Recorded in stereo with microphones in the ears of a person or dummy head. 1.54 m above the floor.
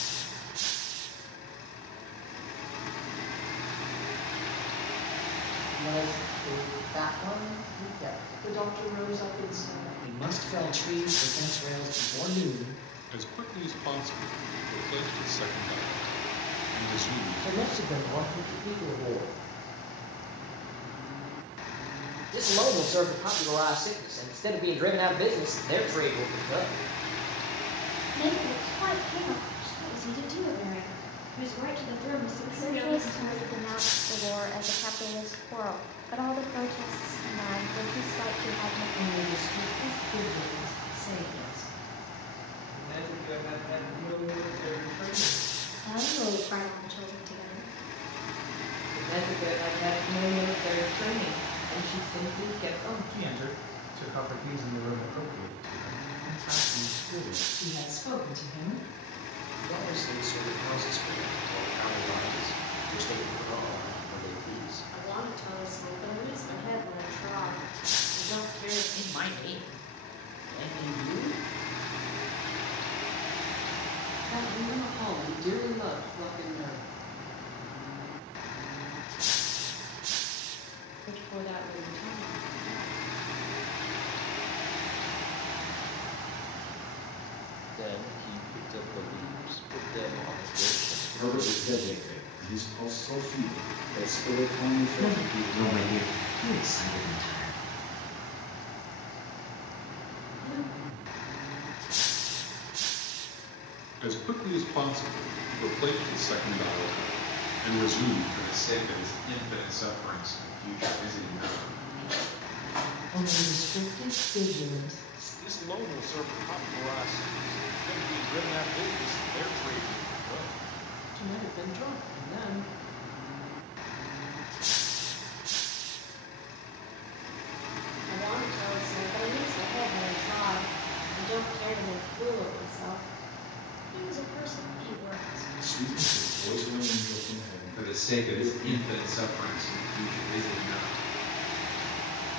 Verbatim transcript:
That one? Yep. The doctor rose up inside. We must fell trees for fence rails before noon. As quickly as possible, the pledge to the second dialogue. We resumed. So most of them are completely war. This alone will serve to popularize sickness, and instead of being driven out of business, their trade will pick up. Nathan was quite chaotic. It was easy to America. He was right to the throne of six Socialists tried to denounce the war as a capitalist quarrel, but all the protests combined were too slight to have much. Only the strictest vigilance saved us. Imagine you have had no military training. Oh, cried all the children together. Ignatius had had no military training, and she simply kept on. She entered, took off her things in the room appropriated to her, and fastened securely. She had spoken to him. Floristans sorted houses for them, or counted bodies, which they could put on or off when they please. I wanted to own a slope, but I missed my head when I trod. I don't care. It's in my name. And in you? That room in the hall you dearly loved, Gluck and Nerve. For that little time. Why? Then he picked up the leaves, put them on a dish, and... Robert would kill Hector, and his pulse so feeble that still would almost... Let it be. No, my dear. You're excited and tired. As quickly as possible, he replaced the second dial cover and resumed. For the sake of his infinite sufferings in the future visiting her. Only the strictest vigilance. This alone will serve to popularize sickness, and instead of being driven out of business, their trade will pick up. She might have been drunk from them. I wanted to own a slope, but I missed my head when I trod. I don't care to make a fool of myself. He was a person of few words. The sweetness of the voice of an angel from heaven. For the sake of his infinite sufferings in the future visiting her.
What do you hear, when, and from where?
5.7 s a woman speaking: 25° right (ahead or behind), 1.1 m
8.4 s a woman speaking: 45° left (ahead or behind), 1.2 m
10.0 s a man speaking: 35° left (ahead or behind), 1.2 m
13.1 s a man speaking: 60° left (ahead or behind), 0.6 m
17.4 s a woman speaking: 20° right (ahead or behind), 0.7 m
22.3 s a man speaking: 25° right (ahead or behind), 0.5 m
28.1 s a woman speaking: 20° left (ahead or behind), 0.7 m
29.8 s a woman speaking: 40° left (ahead or behind), 2 m
32.4 s a woman speaking: 10° left (ahead or behind), 0.6 m
39.0 s a woman speaking: 75° left (ahead or behind), 0.9 m
42.7 s a woman speaking: 40° left (ahead or behind), 1.9 m
45.9 s a woman speaking: 90° left, 1.4 m
48.9 s a woman speaking: 20° right (ahead or behind), 1.3 m
53.1 s a man speaking: 80° right, 0.6 m
57.5 s a woman speaking: 75° left (ahead or behind), 2 m
59.6 s a man speaking: 55° left (ahead or behind), 1.5 m
64.9 s a woman speaking: 60° left (ahead or behind), 1.8 m
68.9 s a man speaking: 75° left (ahead or behind), 0.7 m
74.3 s a woman speaking: 25° right (ahead or behind), 1.3 m
81.1 s a woman speaking: 35° left (ahead or behind), 0.8 m
87.7 s a man speaking: 10° left (ahead or behind), 0.5 m
91.2 s a man speaking: 85° left, 2.5 m
95.0 s a man speaking: 60° left (ahead or behind), 0.7 m
100.4 s breathing: 85° left, 2.5 m
104.0 s a man speaking: 75° left (ahead or behind), 1.0 m
108.3 s a man speaking: 75° left (ahead or behind), 2 m
110.8 s footsteps: 25° left (ahead or behind), 1.6 m; by 112.9 s 20° right (ahead or behind), 1.6 m
113.1 s a woman speaking: 25° left (ahead or behind), 1.4 m
115.4 s a man speaking: 10° left (ahead or behind), 0.6 m
121.2 s a woman speaking: 80° left, 1.0 m
128.1 s a woman speaking: 30° right (ahead or behind), 0.9 m
133.9 s a woman speaking: 65° left (ahead or behind), 0.9 m
135.6 s a man speaking: 55° left (ahead or behind), 1.7 m
137.8 s a man speaking: 60° left (ahead or behind), 1.3 m